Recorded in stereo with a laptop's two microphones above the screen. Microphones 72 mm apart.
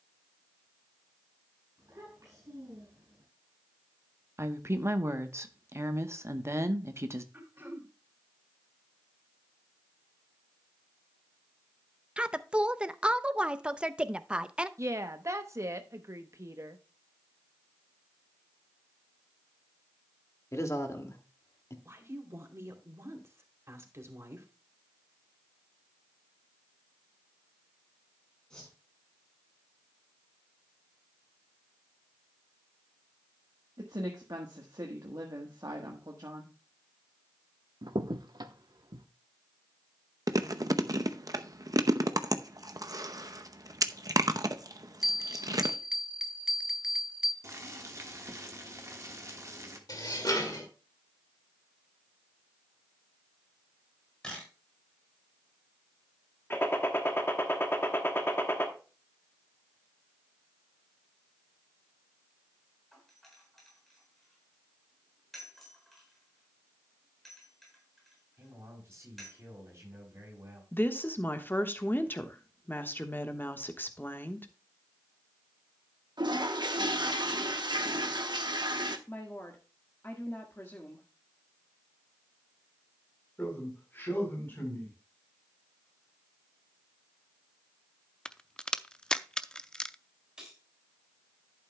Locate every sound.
1.8 s a child speaking: 45° right (ahead or behind), 5.5 m
4.4 s a woman speaking: 40° right (ahead or behind), 0.8 m
7.3 s throat clearing: 30° right (ahead or behind), 4 m
12.2 s a woman speaking: 15° right (ahead or behind), 0.6 m
14.8 s a woman speaking: 45° right (ahead or behind), 0.8 m
20.5 s a man speaking: 45° left (ahead or behind), 2 m
21.9 s a woman speaking: 35° right (ahead or behind), 2.5 m
28.5 s a whoosh: 10° left (ahead or behind), 4.5 m
33.8 s a woman speaking: 55° right (ahead or behind), 1.2 m
37.8 s a crack: 65° right (ahead or behind), 0.9 m
40.3 s chewing: 55° right (ahead or behind), 0.7 m
45.0 s a bell: 5° right (ahead or behind), 0.9 m
47.4 s boiling: 45° right (ahead or behind), 1.3 m
49.9 s dishes clattering: 55° left (ahead or behind), 2 m
54.2 s a camera shutter: 10° left (ahead or behind), 4.5 m
56.5 s a gunshot: 30° left (ahead or behind), 1.1 m
62.9 s a doorbell: centre (ahead or behind), 4 m
68.4 s a man speaking: 35° right (ahead or behind), 6 m
70.7 s a woman speaking: 30° left (ahead or behind), 1.0 m
76.2 s a toilet flushing: 80° right, 1.0 m
79.1 s a woman speaking: 35° left (ahead or behind), 1.6 m
83.4 s a man speaking: 30° left (ahead or behind), 3.5 m
88.2 s a crack: 10° left (ahead or behind), 0.5 m
90.4 s keys jangling: 10° right (ahead or behind), 3 m